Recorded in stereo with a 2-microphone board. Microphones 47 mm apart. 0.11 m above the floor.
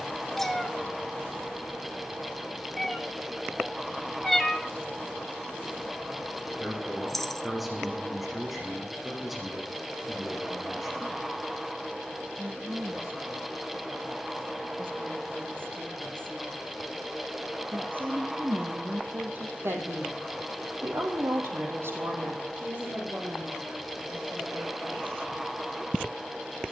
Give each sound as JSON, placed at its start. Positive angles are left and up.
{"t": 0.4, "sound": "a cat meowing", "side_deg": 5, "distance_m": 0.8}
{"t": 6.6, "sound": "a man speaking", "side_deg": 0, "distance_m": 6.5}
{"t": 12.4, "sound": "a woman speaking", "side_deg": -50, "distance_m": 2.5}
{"t": 17.7, "sound": "a woman speaking", "side_deg": -50, "distance_m": 2.0}
{"t": 19.6, "sound": "a woman speaking", "side_deg": -70, "distance_m": 3.5}
{"t": 22.5, "sound": "a woman speaking", "side_deg": -35, "distance_m": 6.0}